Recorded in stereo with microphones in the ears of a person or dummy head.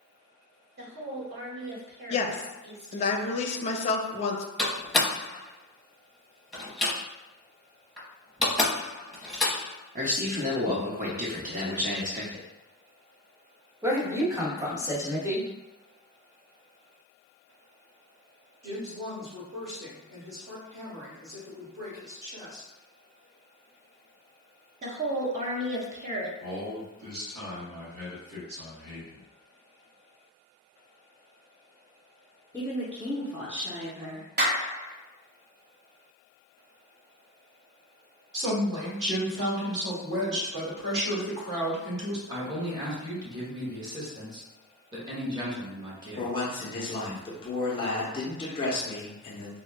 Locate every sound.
0.8 s a woman speaking: 65° right (ahead or behind), 1.5 m
2.1 s a woman speaking: 35° left (ahead or behind), 0.6 m
4.6 s a door slam: 5° right (ahead or behind), 1.0 m
9.9 s a man speaking: 40° right (ahead or behind), 0.8 m
13.8 s a woman speaking: 15° right (ahead or behind), 1.0 m
18.6 s a woman speaking: 50° right (ahead or behind), 1.6 m
24.8 s a woman speaking: 40° right (ahead or behind), 0.9 m
26.4 s a man speaking: 75° right (ahead or behind), 1.6 m
32.5 s a woman speaking: 15° right (ahead or behind), 0.8 m
34.4 s a clap: 55° right (ahead or behind), 1.0 m
38.3 s a woman speaking: 60° right (ahead or behind), 1.9 m
42.3 s a man speaking: 25° right (ahead or behind), 1.2 m
46.2 s a man speaking: 20° left (ahead or behind), 0.8 m